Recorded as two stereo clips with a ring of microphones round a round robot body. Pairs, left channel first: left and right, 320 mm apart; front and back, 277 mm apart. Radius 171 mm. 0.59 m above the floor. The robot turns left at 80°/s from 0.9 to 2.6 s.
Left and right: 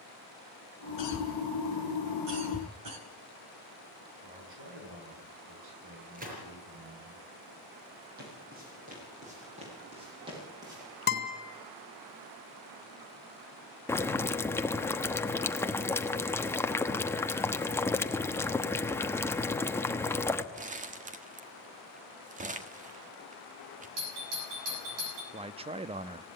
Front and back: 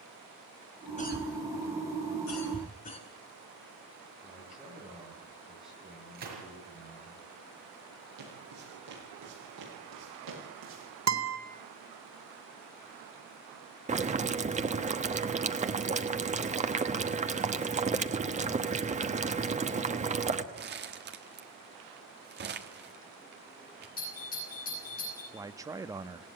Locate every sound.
1.0 s a cough: 65° left, 4.5 m; by 3.0 s 65° right, 4.5 m
4.2 s a man speaking: 105° right, 8.5 m
6.2 s a gunshot: 155° right, 6 m
8.2 s footsteps: 155° right, 9.5 m; by 10.9 s 170° right, 9 m
11.1 s a guitar: 150° left, 3 m
13.9 s boiling: 165° left, 1.2 m
20.5 s crumpling: 145° right, 1.5 m
24.0 s a doorbell: 60° right, 8.5 m
25.3 s a man speaking: 125° right, 0.6 m